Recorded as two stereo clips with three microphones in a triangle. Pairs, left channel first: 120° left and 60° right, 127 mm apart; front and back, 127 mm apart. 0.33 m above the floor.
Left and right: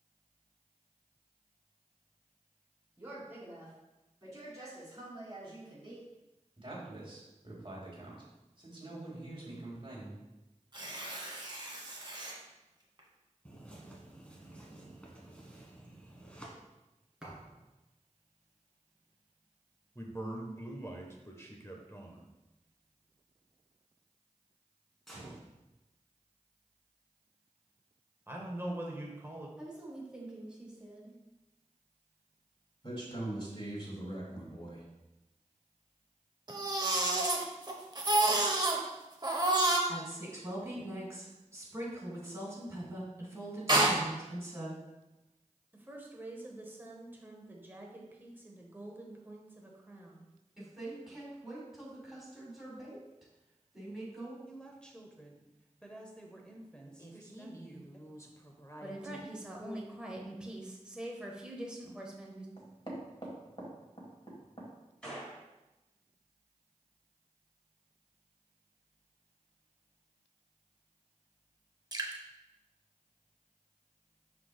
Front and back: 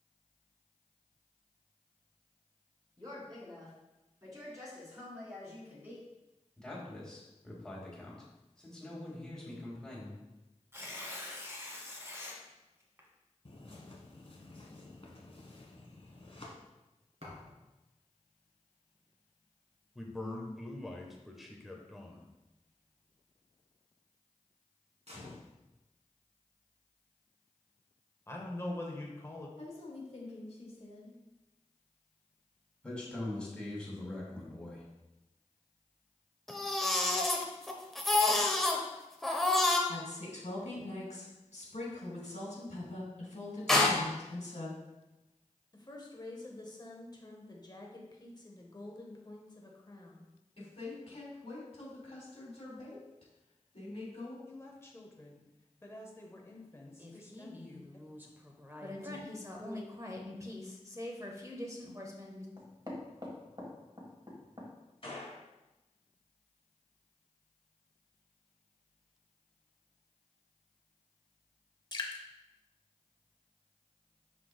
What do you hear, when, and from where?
3.0 s a woman speaking: 135° right, 3 m; by 6.0 s 110° right, 4 m
6.6 s a man speaking: 85° right, 2 m
10.7 s tearing paper: 110° right, 1.2 m
13.4 s a bird: 40° left, 1.3 m
17.2 s a thud: 145° right, 1.9 m
19.9 s a man speaking: 95° left, 0.9 m
25.1 s a gunshot: 150° right, 2 m
28.3 s a man speaking: 25° right, 1.0 m
29.6 s a woman speaking: 20° left, 2 m
32.8 s a man speaking: 80° left, 2.5 m
36.5 s a baby crying: 85° right, 0.8 m
39.9 s a woman speaking: 10° left, 2.5 m
43.7 s a door slam: 85° right, 1.0 m
45.7 s a woman speaking: straight ahead, 1.1 m
50.6 s a woman speaking: 25° left, 3 m
54.5 s a woman speaking: 45° left, 1.0 m
57.0 s a woman speaking: 135° left, 0.8 m
58.8 s a woman speaking: 135° right, 1.0 m
62.6 s knocking: 145° left, 1.6 m
65.0 s a gunshot: 40° left, 3.5 m
71.9 s dripping: 30° right, 0.7 m